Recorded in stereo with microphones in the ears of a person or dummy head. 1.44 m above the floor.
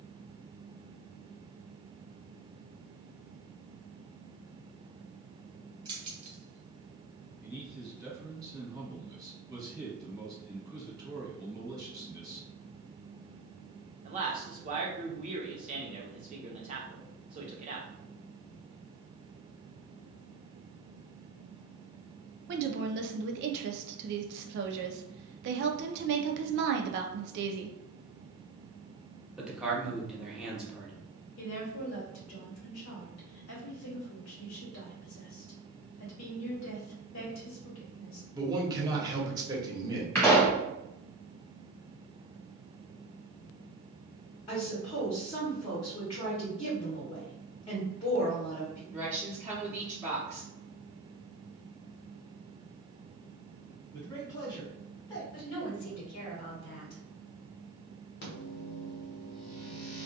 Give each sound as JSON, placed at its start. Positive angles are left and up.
{"t": 5.8, "sound": "keys jangling", "side_deg": -20, "distance_m": 0.9}
{"t": 7.4, "sound": "a man speaking", "side_deg": -5, "distance_m": 1.3}
{"t": 14.1, "sound": "a man speaking", "side_deg": -45, "distance_m": 0.7}
{"t": 22.5, "sound": "a woman speaking", "side_deg": -60, "distance_m": 0.5}
{"t": 29.4, "sound": "a man speaking", "side_deg": 5, "distance_m": 1.0}
{"t": 31.4, "sound": "a woman speaking", "side_deg": 65, "distance_m": 1.0}
{"t": 38.3, "sound": "a man speaking", "side_deg": -15, "distance_m": 1.0}
{"t": 40.1, "sound": "a pop", "side_deg": 10, "distance_m": 1.4}
{"t": 44.5, "sound": "a woman speaking", "side_deg": 20, "distance_m": 0.9}
{"t": 48.9, "sound": "a woman speaking", "side_deg": -10, "distance_m": 0.8}
{"t": 53.9, "sound": "a man speaking", "side_deg": 15, "distance_m": 1.1}
{"t": 55.3, "sound": "a woman speaking", "side_deg": 75, "distance_m": 1.2}
{"t": 58.2, "sound": "a microwave", "side_deg": 60, "distance_m": 1.0}